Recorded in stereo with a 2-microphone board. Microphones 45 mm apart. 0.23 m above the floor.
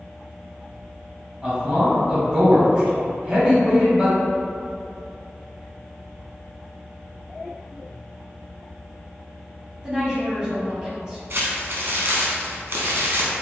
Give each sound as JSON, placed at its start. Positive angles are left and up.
{"t": 1.4, "sound": "a man speaking", "side_deg": -25, "distance_m": 1.1}
{"t": 9.8, "sound": "a woman speaking", "side_deg": -15, "distance_m": 1.2}
{"t": 11.3, "sound": "crumpling", "side_deg": -60, "distance_m": 0.7}